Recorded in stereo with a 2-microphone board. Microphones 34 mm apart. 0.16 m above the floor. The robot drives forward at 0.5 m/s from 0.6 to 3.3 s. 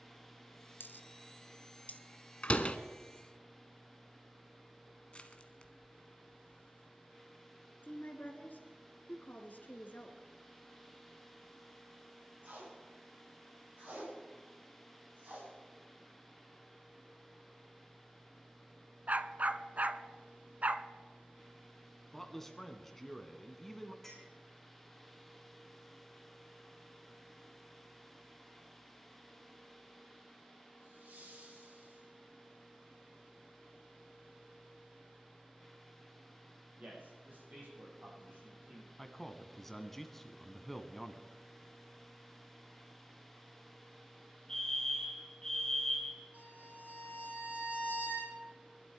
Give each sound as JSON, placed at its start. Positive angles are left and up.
{"t": 0.8, "sound": "a dropped coin", "side_deg": 75, "distance_m": 0.5}
{"t": 2.4, "sound": "a door slam", "side_deg": 35, "distance_m": 0.9}
{"t": 5.1, "sound": "crushing", "side_deg": 30, "distance_m": 1.2}
{"t": 7.8, "sound": "a woman speaking", "side_deg": 55, "distance_m": 2.0}
{"t": 12.4, "sound": "tape being pulled", "side_deg": -50, "distance_m": 6.0}
{"t": 19.1, "sound": "a dog barking", "side_deg": -50, "distance_m": 0.6}
{"t": 22.1, "sound": "a man speaking", "side_deg": 5, "distance_m": 1.3}
{"t": 24.0, "sound": "a clink", "side_deg": 5, "distance_m": 6.0}
{"t": 30.8, "sound": "laughter", "side_deg": -65, "distance_m": 3.5}
{"t": 36.8, "sound": "a man speaking", "side_deg": -60, "distance_m": 6.5}
{"t": 39.0, "sound": "a man speaking", "side_deg": 5, "distance_m": 1.0}
{"t": 44.5, "sound": "a fire alarm", "side_deg": 10, "distance_m": 5.5}
{"t": 46.3, "sound": "a violin", "side_deg": -55, "distance_m": 4.5}